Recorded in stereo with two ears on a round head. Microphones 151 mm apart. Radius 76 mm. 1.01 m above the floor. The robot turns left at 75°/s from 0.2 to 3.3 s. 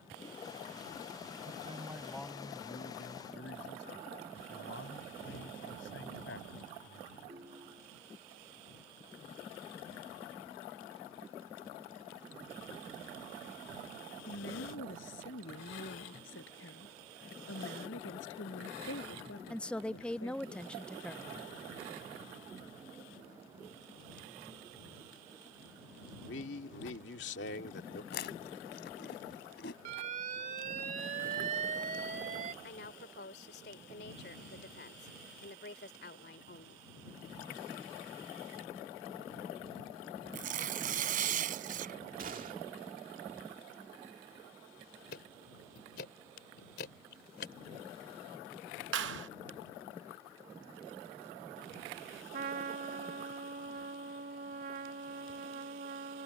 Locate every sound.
1.5 s a man speaking: 130° right; by 7.2 s 95° left
7.3 s a ringtone: 30° right (ahead or behind)
14.3 s a woman speaking: 85° left
19.5 s a woman speaking: 5° left (ahead or behind)
26.3 s a man speaking: 75° left (ahead or behind)
28.1 s chewing: 70° left (ahead or behind)
29.9 s an alarm: 50° right (ahead or behind)
32.6 s a woman speaking: 65° left (ahead or behind)
40.3 s tearing paper: 55° right (ahead or behind)
42.2 s a gunshot: 55° right (ahead or behind)
45.1 s ticking: 60° left (ahead or behind)
48.9 s a clap: 85° right
52.3 s a trumpet: 60° right (ahead or behind)